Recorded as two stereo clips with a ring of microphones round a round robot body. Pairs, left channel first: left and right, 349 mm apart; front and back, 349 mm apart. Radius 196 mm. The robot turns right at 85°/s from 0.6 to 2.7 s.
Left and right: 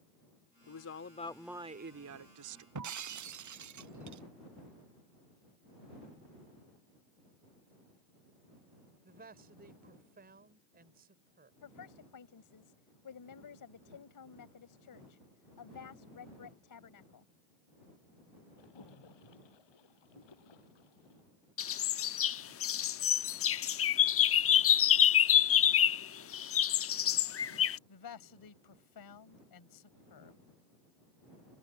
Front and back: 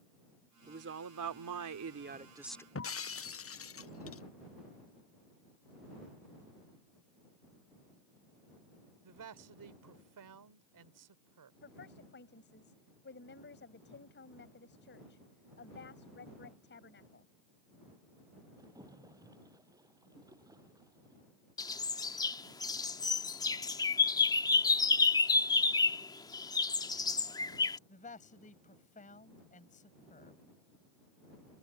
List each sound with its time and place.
0.7 s a woman speaking: 115° left; by 2.6 s 80° right
2.8 s breaking glass: 50° right
9.0 s a man speaking: 155° right
11.6 s a woman speaking: 60° left
18.6 s a splash: 100° left
21.6 s a bird: 75° left
27.9 s a man speaking: 70° left